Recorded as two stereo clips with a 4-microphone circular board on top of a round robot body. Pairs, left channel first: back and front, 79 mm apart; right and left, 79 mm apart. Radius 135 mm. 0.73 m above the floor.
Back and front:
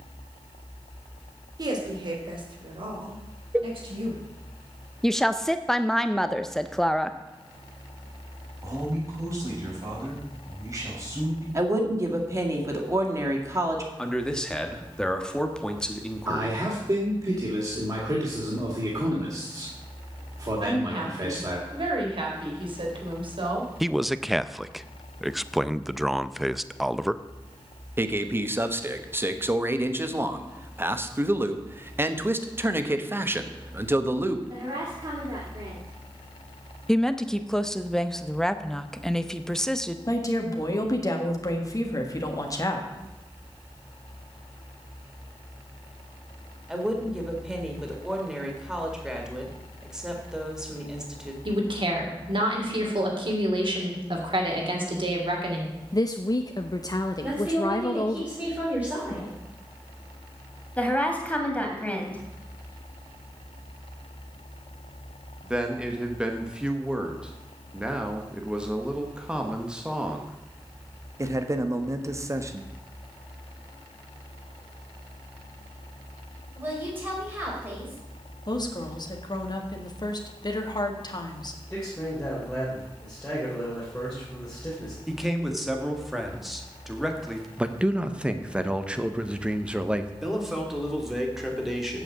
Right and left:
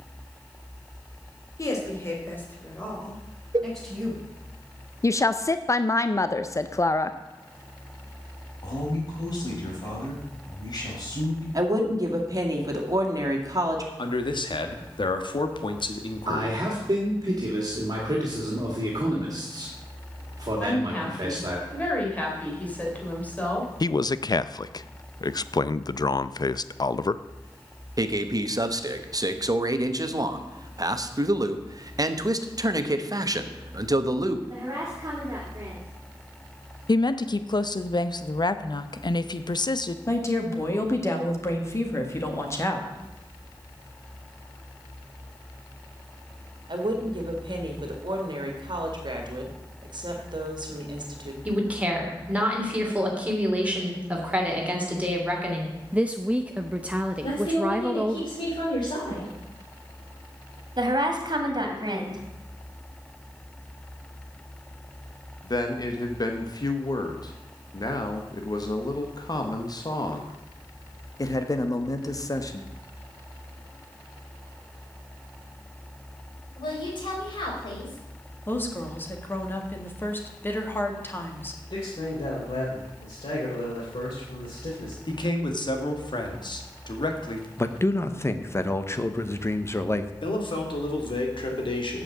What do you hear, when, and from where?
1.6 s a woman speaking: 40° right, 2.5 m; by 4.2 s straight ahead, 4.5 m
3.5 s a cowbell: 70° left, 0.6 m
5.0 s a woman speaking: 95° right, 0.6 m
8.6 s a man speaking: 50° right, 5 m
11.6 s a woman speaking: 50° left, 2.5 m
14.0 s a man speaking: 100° right, 1.3 m
16.3 s a man speaking: 50° left, 2 m
20.6 s a woman speaking: 15° right, 3 m
23.8 s a man speaking: 85° right, 0.5 m
28.0 s a man speaking: 60° left, 1.1 m
34.5 s a woman speaking: 40° left, 2.5 m
36.9 s a woman speaking: 95° right, 0.8 m
40.1 s a woman speaking: 140° right, 1.8 m
46.7 s a woman speaking: 85° left, 2.0 m
51.5 s a woman speaking: 15° left, 3 m
55.9 s a woman speaking: 160° left, 0.8 m
57.2 s a woman speaking: 70° right, 3.5 m
60.8 s a woman speaking: 110° left, 2 m
65.4 s a man speaking: 75° right, 1.3 m
71.2 s a man speaking: 50° right, 1.2 m
76.6 s a woman speaking: 65° right, 4.5 m
78.5 s a woman speaking: 150° right, 1.8 m
81.7 s a man speaking: 100° right, 3.5 m
85.1 s a man speaking: 85° right, 2.0 m
87.6 s a man speaking: 65° right, 1.0 m
90.2 s a man speaking: 85° right, 2.5 m